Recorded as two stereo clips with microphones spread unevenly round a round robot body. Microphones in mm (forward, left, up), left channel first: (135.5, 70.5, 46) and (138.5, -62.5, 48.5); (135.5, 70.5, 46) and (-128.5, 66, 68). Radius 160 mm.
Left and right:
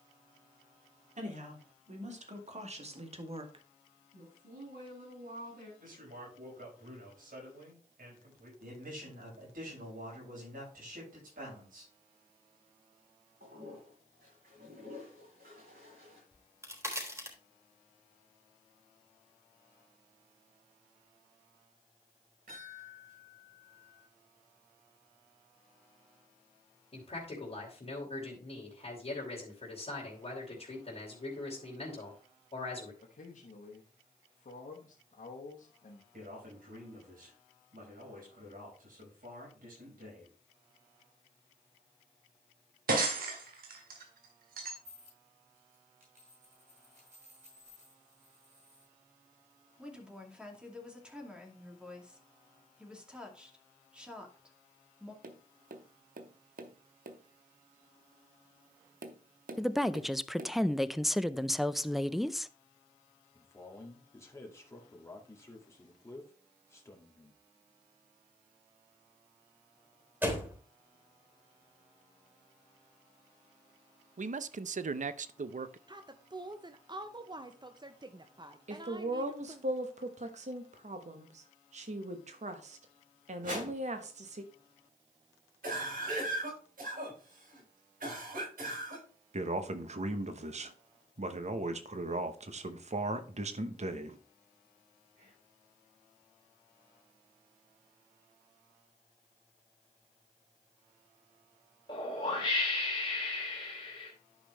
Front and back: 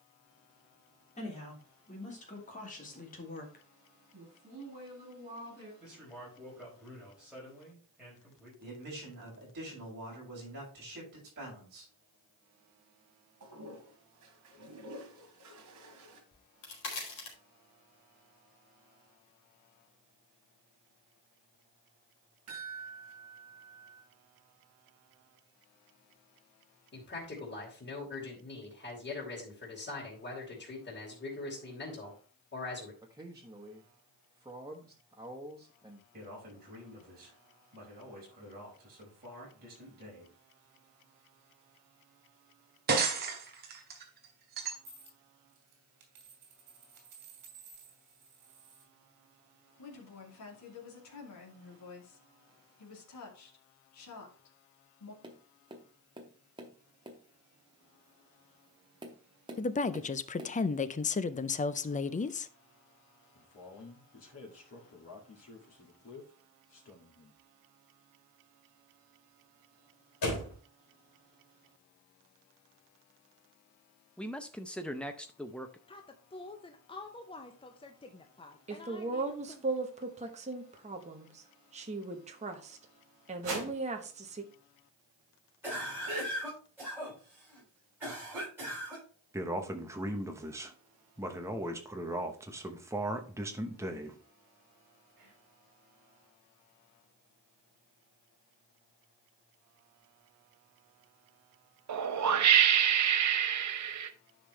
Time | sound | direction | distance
1.2 | a woman speaking | 65° right | 3 m
4.1 | a woman speaking | 110° right | 7 m
5.8 | a man speaking | 90° right | 5 m
8.6 | a man speaking | 120° right | 6 m
13.4 | a toilet flushing | 140° right | 1.7 m
16.3 | a crack | 20° right | 3.5 m
22.5 | a chime | 135° right | 5 m
26.9 | a man speaking | 50° left | 2.5 m
33.0 | a man speaking | 100° left | 1.2 m
36.1 | a man speaking | 115° right | 5 m
42.9 | breaking glass | 120° right | 1.0 m
44.9 | a dropped coin | 145° right | 2.5 m
49.8 | a woman speaking | 5° right | 2.5 m
55.2 | tapping | 105° right | 0.6 m
59.6 | a woman speaking | straight ahead | 0.6 m
63.3 | a man speaking | 20° left | 2 m
70.2 | a door slam | 10° right | 3 m
74.2 | a man speaking | 80° right | 0.5 m
75.9 | a woman speaking | 50° right | 0.7 m
78.7 | a woman speaking | 115° right | 1.0 m
83.4 | a whoosh | 135° right | 4 m
85.6 | a cough | 95° right | 6 m
89.3 | a man speaking | 95° right | 0.9 m
95.2 | whispering | 130° right | 4 m
101.9 | a whoosh | 160° left | 0.9 m